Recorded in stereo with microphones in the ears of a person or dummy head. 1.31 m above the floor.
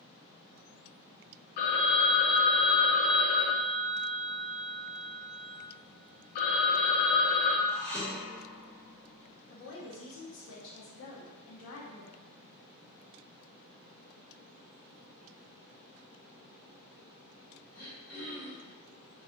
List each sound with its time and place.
1.6 s a phone ringing: 60° left (ahead or behind), 0.5 m
7.7 s dishes clattering: 5° left (ahead or behind), 0.6 m
9.5 s a woman speaking: 75° left (ahead or behind), 0.8 m
17.7 s throat clearing: 80° left, 1.2 m